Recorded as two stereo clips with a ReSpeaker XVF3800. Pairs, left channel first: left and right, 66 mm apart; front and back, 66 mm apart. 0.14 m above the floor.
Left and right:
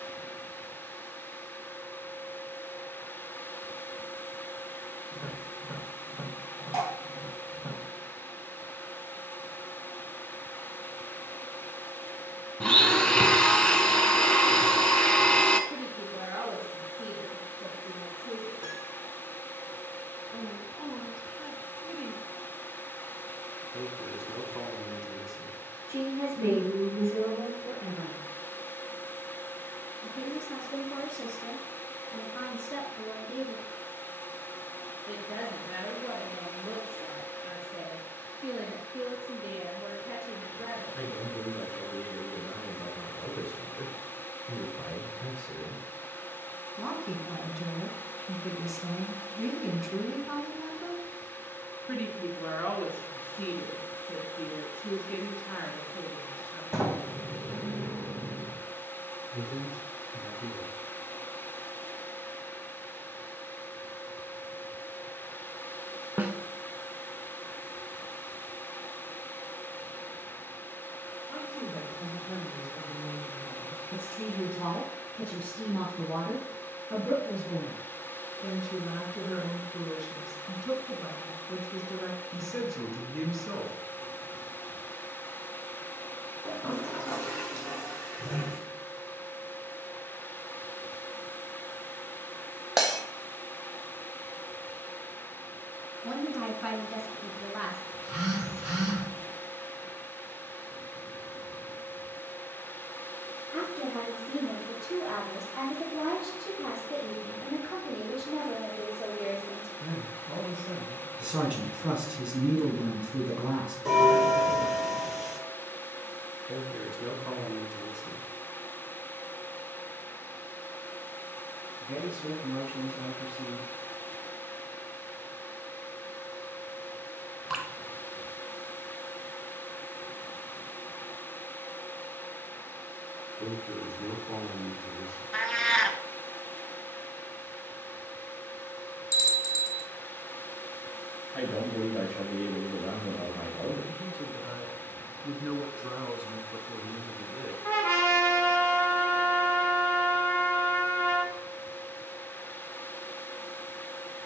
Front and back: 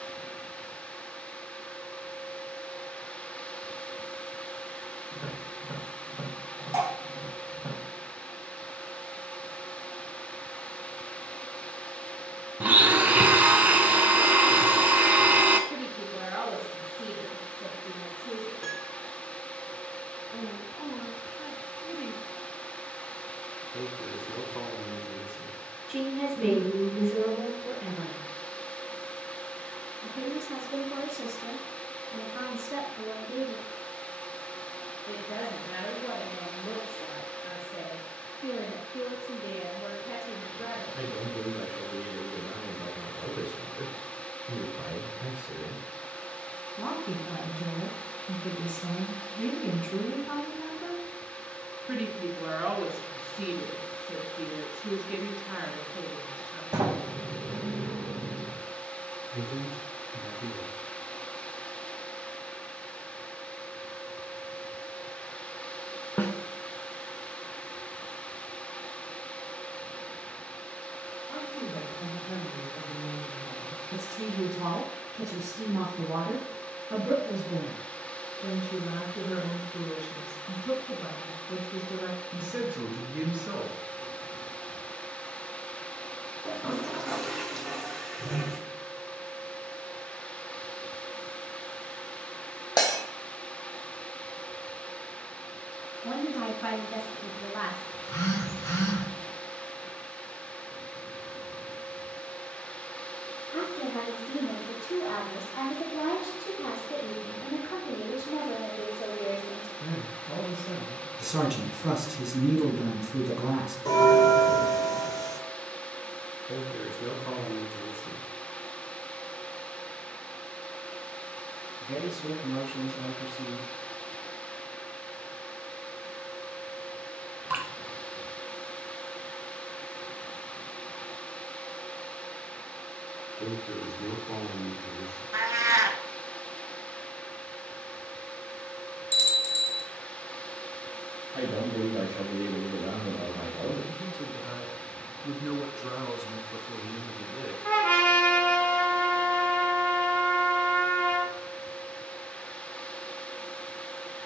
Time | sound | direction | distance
5.1 | tapping | 140° right | 2.5 m
6.7 | dripping | 155° right | 4.5 m
12.6 | a blender | 150° left | 0.7 m
15.7 | a woman speaking | 95° right | 1.4 m
18.6 | a piano | 85° right | 1.8 m
20.3 | a woman speaking | 25° left | 1.7 m
23.7 | a man speaking | 15° right | 1.6 m
25.9 | a woman speaking | 105° right | 2.5 m
30.0 | a woman speaking | 155° left | 1.7 m
35.1 | a woman speaking | 35° right | 4.5 m
41.0 | a man speaking | 130° left | 2 m
46.8 | a woman speaking | 5° right | 1.6 m
51.9 | a woman speaking | 120° left | 1.5 m
56.7 | a sliding door | 170° right | 2.5 m
59.3 | a man speaking | 160° left | 2.5 m
66.2 | a snare drum | 40° right | 0.5 m
71.3 | a woman speaking | straight ahead | 4.5 m
73.9 | a woman speaking | 155° left | 3 m
78.4 | a woman speaking | straight ahead | 1.6 m
82.3 | a man speaking | 165° left | 1.9 m
86.5 | a toilet flushing | 65° left | 1.9 m
92.8 | breaking glass | 5° right | 1.4 m
96.0 | a woman speaking | straight ahead | 1.4 m
97.9 | a phone buzzing | 15° right | 4 m
103.5 | a woman speaking | straight ahead | 4 m
109.8 | a man speaking | 30° right | 2.5 m
111.2 | a man speaking | 115° right | 1.7 m
113.8 | a bell | 5° right | 0.9 m
116.5 | a man speaking | 20° right | 1.5 m
121.8 | a man speaking | 115° right | 1.5 m
127.5 | dripping | 165° right | 1.1 m
133.4 | a man speaking | 40° right | 4.5 m
135.3 | a cat meowing | 165° left | 0.7 m
139.1 | a bell | 50° left | 1.3 m
141.3 | a man speaking | 170° left | 4 m
143.9 | a man speaking | 110° right | 1.1 m
147.6 | a trumpet | 50° left | 1.7 m